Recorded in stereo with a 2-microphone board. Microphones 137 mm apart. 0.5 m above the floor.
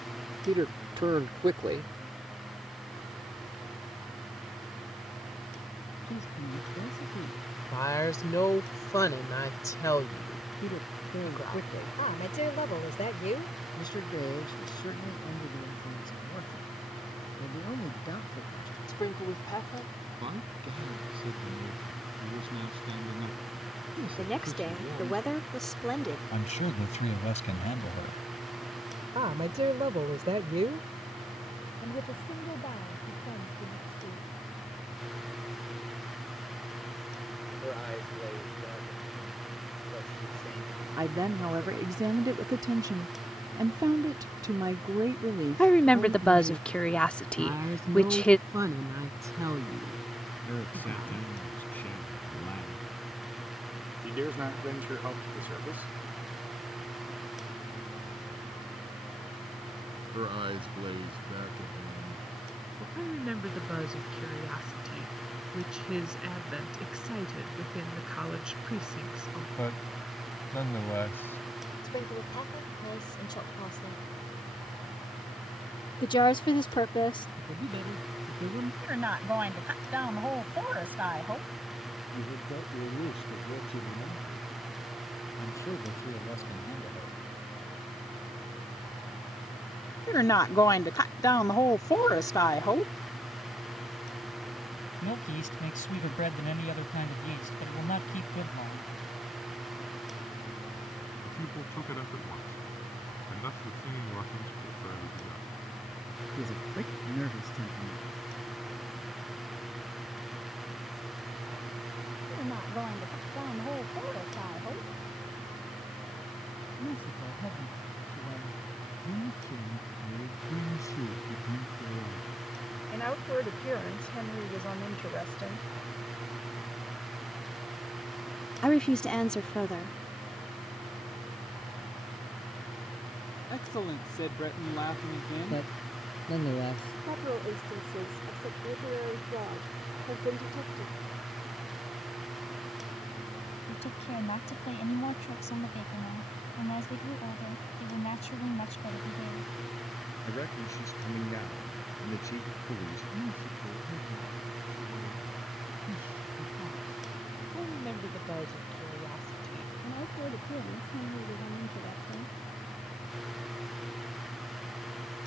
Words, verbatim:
Peter turned quickly. Fire's no fun, and I tell you. Peter turned quickly. Ah, Monsieur Lovell, is that you? Mister Graves is certainly under the influence of morphine. And the only doubtful question... Sprinkle with pepper? Fun? Gad, said the youth, who was now standing up. The next day, the weather was splendid. I'm sure the three of us can handle her. Ah, my dear Lovell, is that you? And with a single bow, he plunged the next door. Her eyes blazed rapidly, but she sank. I then, however, examined it with attention, and found it, to my great relief... I remember the buzz of curiosity, which hid... fun, and I tell you... Eric sat down in his chair and laughed. He dares not venture up to the surface? Her eyes blazed back again. I remember the buzz of curiosity, which his advent excited within the college precincts. But, nonetheless... Sprinkle with pepper, mace, and chopped parsley. The jars for this purpose. It would be better if there were... You're not going to cut down the whole forest, I hope. You have got your wish that wretched Remarque. I'm sure the three of us can handle her. You're not going to cut down the whole forest, I hope. Milk yeast makes sweeter bread than any other kind of yeast, but it will not keep good long. The pupil took it up at once, and thus the singing lessons were fairly begun. He is of quick, nervous temperament. You're not going to cut down the whole forest, I hope. Merciful heaven, she wailed. When the king made Queen Sue to drink thereof. In outward appearance, Henry was uninteresting. I refused to answer further. Excellent, said Breton, laughing again. But, nonetheless... Several instances of such literary fraud have been detected. They took care not to play any more tricks on the baker now, and as they grew older, they were naturally much better behaved. I reckon she's coming now, and the chief of police... Merciful heaven, she wailed. Hush, the clock. I remember the buzz of curiosity. In outward appearance, Henry was uninteresting.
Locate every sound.
0.5 s a man speaking: 35° right (ahead or behind)
6.1 s a woman speaking: 55° left (ahead or behind)
7.7 s a woman speaking: 25° left (ahead or behind)
10.6 s a man speaking: 85° left
12.0 s a woman speaking: 60° left (ahead or behind)
13.8 s a man speaking: 30° left (ahead or behind)
18.9 s a woman speaking: 30° left (ahead or behind)
20.2 s a man speaking: 40° right (ahead or behind)
24.2 s a woman speaking: centre (ahead or behind)
26.3 s a man speaking: 60° left (ahead or behind)
29.1 s a woman speaking: 45° right (ahead or behind)
31.8 s a woman speaking: 40° left (ahead or behind)
37.6 s a man speaking: 5° left (ahead or behind)
41.0 s a woman speaking: 25° right (ahead or behind)
45.6 s a woman speaking: 10° left (ahead or behind)
47.4 s a woman speaking: 25° right (ahead or behind)
50.5 s a man speaking: 10° left (ahead or behind)
54.0 s a man speaking: 15° right (ahead or behind)
60.1 s a man speaking: 40° right (ahead or behind)
63.0 s a woman speaking: 5° right (ahead or behind)
69.6 s a man speaking: 15° left (ahead or behind)
71.8 s a woman speaking: 35° left (ahead or behind)
76.0 s a woman speaking: 35° left (ahead or behind)
77.4 s a man speaking: 40° right (ahead or behind)
78.8 s a woman speaking: 10° right (ahead or behind)
82.1 s a man speaking: 45° left (ahead or behind)
85.4 s a man speaking: 20° left (ahead or behind)
90.1 s a woman speaking: 25° left (ahead or behind)
95.0 s a man speaking: 75° left (ahead or behind)
101.2 s a man speaking: 20° left (ahead or behind)
106.4 s a man speaking: centre (ahead or behind)
112.3 s a woman speaking: 10° right (ahead or behind)
116.8 s a man speaking: 15° left (ahead or behind)
119.0 s a man speaking: 25° left (ahead or behind)
122.9 s a woman speaking: 10° left (ahead or behind)
128.6 s a woman speaking: 5° left (ahead or behind)
133.5 s a man speaking: 30° left (ahead or behind)
135.5 s a man speaking: 40° left (ahead or behind)
137.1 s a woman speaking: 40° right (ahead or behind)
143.7 s a woman speaking: 55° left (ahead or behind)
150.2 s a man speaking: 25° left (ahead or behind)
153.1 s a man speaking: 15° right (ahead or behind)
157.5 s a woman speaking: 5° left (ahead or behind)
159.8 s a woman speaking: 45° left (ahead or behind)